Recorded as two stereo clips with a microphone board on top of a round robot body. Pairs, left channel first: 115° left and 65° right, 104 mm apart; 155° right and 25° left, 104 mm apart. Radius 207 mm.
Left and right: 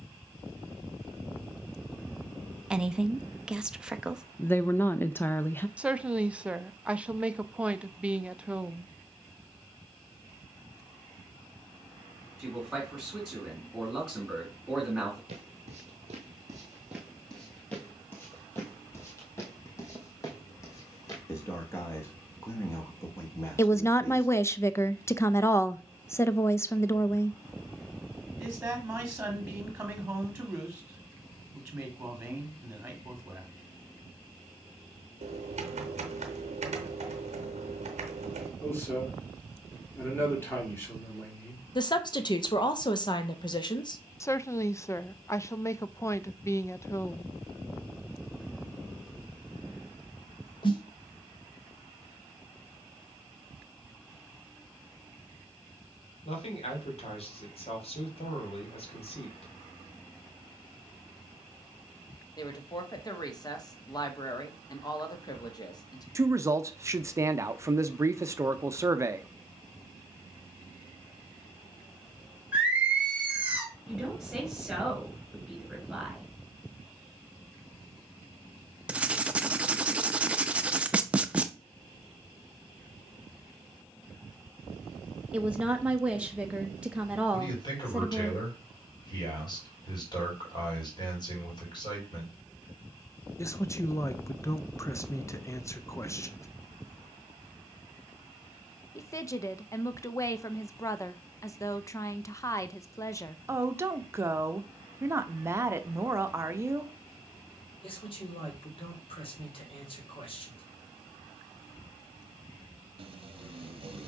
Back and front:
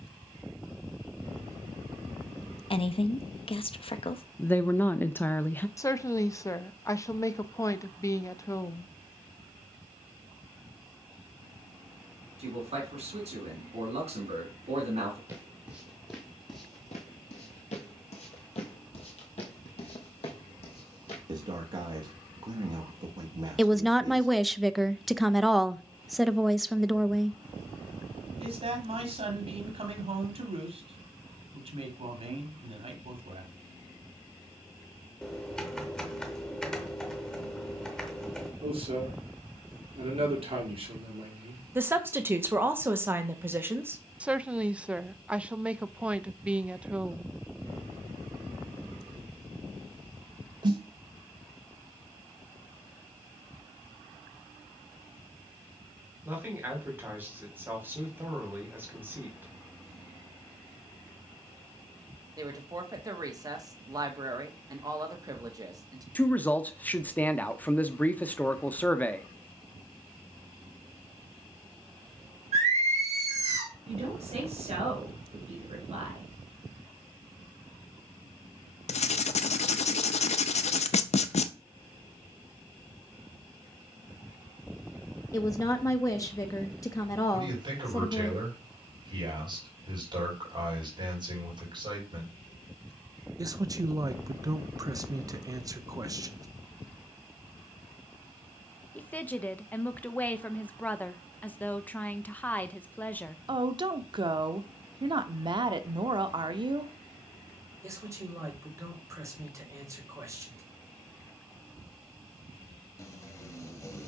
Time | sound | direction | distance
2.7 | a woman speaking | 150° right | 0.8 m
4.4 | a woman speaking | 155° left | 0.7 m
5.8 | a woman speaking | 135° right | 0.8 m
12.4 | a man speaking | 20° left | 3 m
15.3 | footsteps | 40° right | 0.8 m
21.3 | a man speaking | 55° left | 1.6 m
23.6 | a woman speaking | 110° left | 0.7 m
28.4 | a man speaking | 10° left | 1.9 m
35.2 | typing on a keyboard | 75° right | 0.7 m
38.6 | a man speaking | 45° left | 3.5 m
41.8 | a woman speaking | 85° left | 1.3 m
44.2 | a woman speaking | 90° left | 0.6 m
50.6 | a snare drum | 70° left | 1.4 m
56.2 | a man speaking | 95° left | 3 m
62.4 | a woman speaking | 70° left | 1.7 m
66.2 | a man speaking | 95° right | 0.9 m
72.5 | singing | 10° left | 0.9 m
73.9 | a woman speaking | 20° left | 3.5 m
78.9 | writing | 145° right | 0.5 m
85.3 | a woman speaking | 140° right | 1.0 m
87.3 | a man speaking | 65° left | 4 m
93.4 | a man speaking | 60° left | 0.7 m
99.0 | a woman speaking | 140° left | 0.9 m
103.5 | a woman speaking | 5° right | 0.9 m
107.8 | a man speaking | 85° left | 3 m
113.0 | tape being pulled | 100° right | 1.1 m